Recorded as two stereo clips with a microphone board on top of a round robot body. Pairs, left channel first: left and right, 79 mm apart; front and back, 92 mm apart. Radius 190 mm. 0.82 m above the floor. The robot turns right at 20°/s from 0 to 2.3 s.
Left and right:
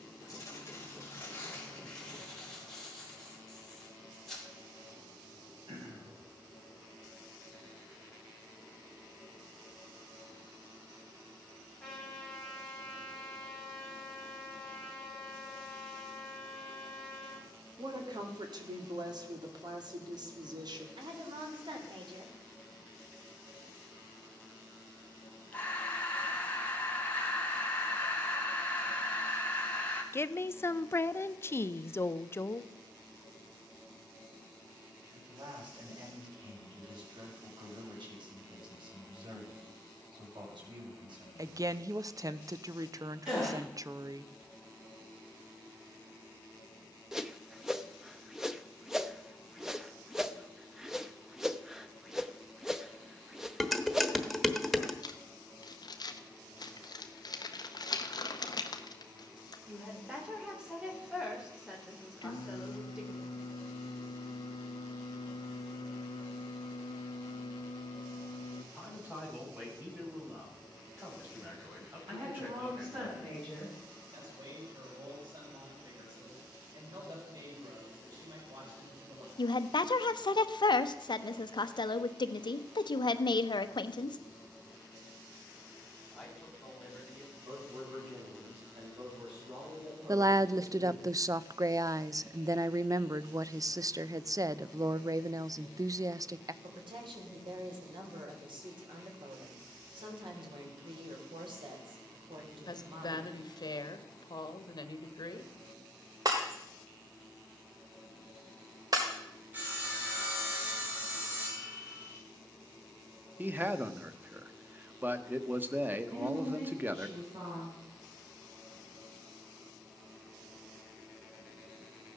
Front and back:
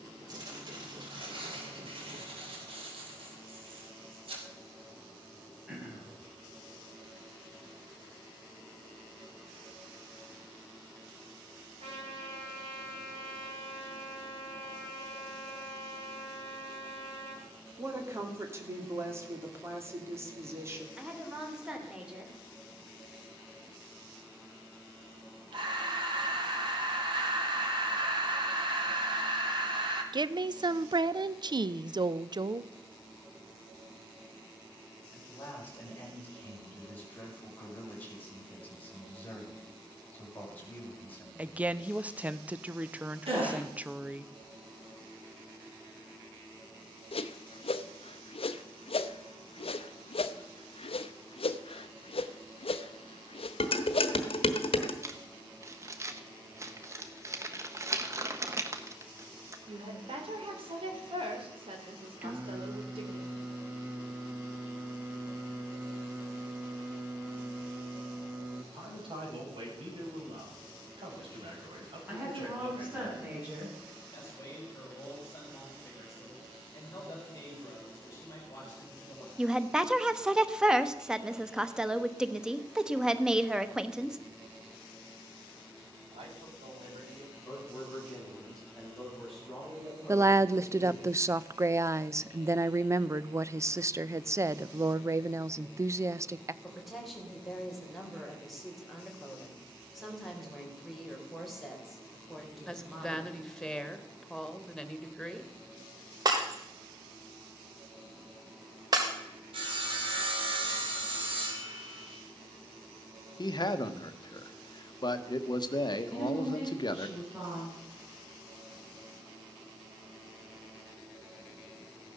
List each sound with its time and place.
0.3 s tearing paper: 140° left, 4.5 m; by 4.5 s straight behind, 4.5 m
5.7 s throat clearing: 100° right, 4 m
11.8 s a trumpet: straight behind, 4.5 m
17.8 s a woman speaking: 120° right, 2.5 m
21.0 s a woman speaking: 100° right, 3 m
25.5 s breathing: 160° left, 2.5 m
30.1 s a woman speaking: 145° left, 0.6 m
35.1 s a man speaking: 70° right, 5.5 m
41.4 s a woman speaking: 110° right, 0.8 m
43.2 s a gasp: 170° right, 5 m
47.1 s a whoosh: 5° right, 0.7 m
53.6 s dishes clattering: straight ahead, 1.1 m
55.0 s crumpling: 120° left, 1.4 m
59.7 s a woman speaking: 170° right, 3.5 m
62.2 s singing: 105° left, 1.2 m
68.7 s a man speaking: 155° right, 6.5 m
72.1 s a woman speaking: 110° right, 10 m
74.1 s a man speaking: 60° right, 6.5 m
79.4 s a woman speaking: 100° left, 1.1 m
86.1 s a man speaking: straight behind, 5 m
87.4 s a man speaking: 95° right, 6.5 m
90.1 s a woman speaking: 125° right, 0.6 m
96.6 s a woman speaking: 90° right, 4 m
102.7 s a woman speaking: 85° left, 1.6 m
106.2 s breaking glass: 135° right, 1.4 m
109.5 s sawing: 160° right, 3.5 m
113.4 s a man speaking: 30° right, 1.3 m
116.1 s a woman speaking: 110° right, 9 m